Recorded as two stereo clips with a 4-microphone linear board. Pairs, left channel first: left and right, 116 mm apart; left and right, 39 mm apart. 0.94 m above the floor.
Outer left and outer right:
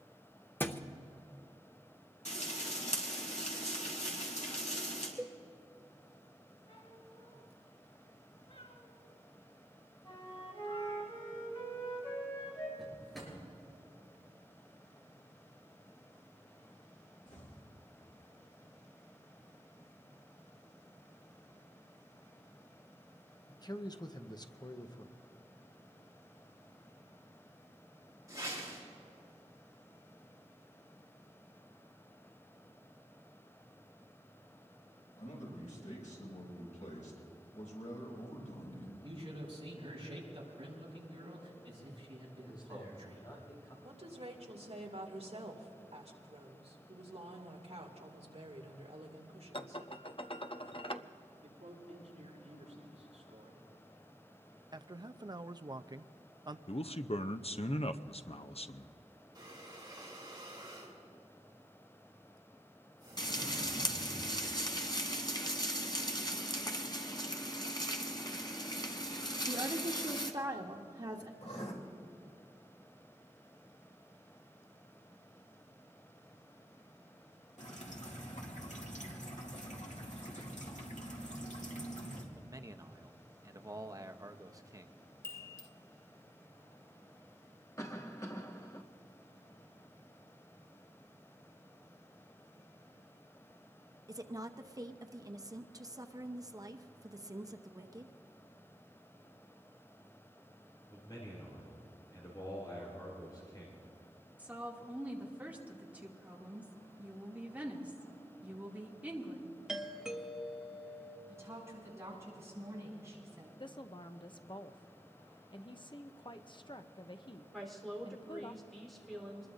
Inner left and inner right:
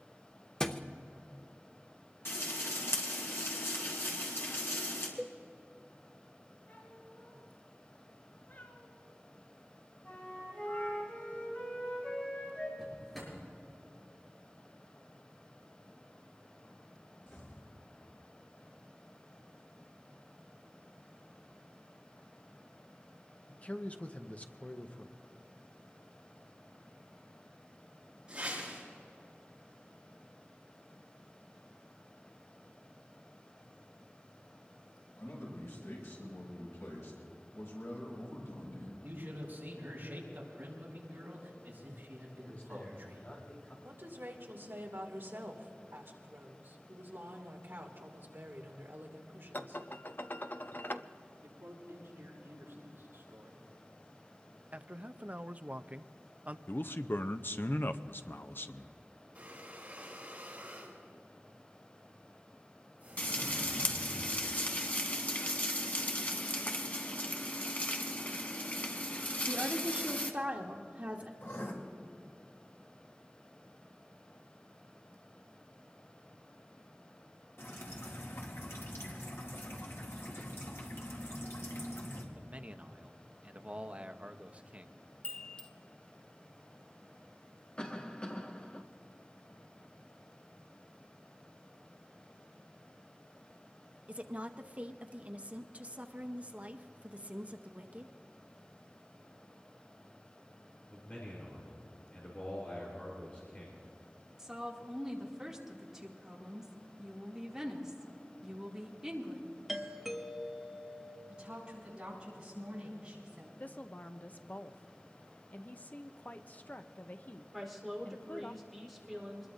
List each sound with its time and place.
0.6 s a thud: 15° left (ahead or behind), 0.8 m
2.2 s frying: 70° left (ahead or behind), 3.5 m
5.2 s a cowbell: 10° right (ahead or behind), 0.7 m
6.7 s a cat meowing: 55° left (ahead or behind), 5.5 m
10.0 s a flute: 45° left (ahead or behind), 4.5 m
12.8 s a drawer: centre (ahead or behind), 6 m
17.3 s an explosion: 80° left, 2.5 m
23.5 s a man speaking: 35° left (ahead or behind), 0.7 m
28.3 s a whoosh: 25° right (ahead or behind), 4.5 m
35.2 s a man speaking: 85° left, 6.5 m
39.0 s a man speaking: 45° right (ahead or behind), 5.5 m
42.4 s a man speaking: 40° left (ahead or behind), 5.5 m
43.8 s a woman speaking: 55° right (ahead or behind), 2.5 m
49.5 s dishes clattering: 45° left (ahead or behind), 0.6 m
51.4 s a man speaking: 55° right (ahead or behind), 7.5 m
54.7 s a man speaking: 35° right (ahead or behind), 0.6 m
56.7 s a man speaking: 55° left (ahead or behind), 0.6 m
59.4 s breathing: 35° right (ahead or behind), 3 m
63.2 s frying: 35° left (ahead or behind), 1.3 m
69.5 s a woman speaking: 40° right (ahead or behind), 1.1 m
71.4 s writing: 60° left (ahead or behind), 3 m
77.6 s dripping: 75° left (ahead or behind), 2.5 m
82.3 s a man speaking: 30° right (ahead or behind), 0.7 m
85.2 s a chime: 25° left (ahead or behind), 1.5 m
87.8 s a cough: 25° left (ahead or behind), 0.8 m
94.1 s a woman speaking: 30° right (ahead or behind), 0.8 m
100.9 s a man speaking: 30° left (ahead or behind), 3.5 m
104.4 s a woman speaking: 10° right (ahead or behind), 2.5 m
109.7 s a doorbell: 5° right (ahead or behind), 1.6 m
111.3 s a woman speaking: 25° right (ahead or behind), 7.5 m
113.6 s a woman speaking: 40° left (ahead or behind), 0.6 m
117.5 s a woman speaking: centre (ahead or behind), 3.5 m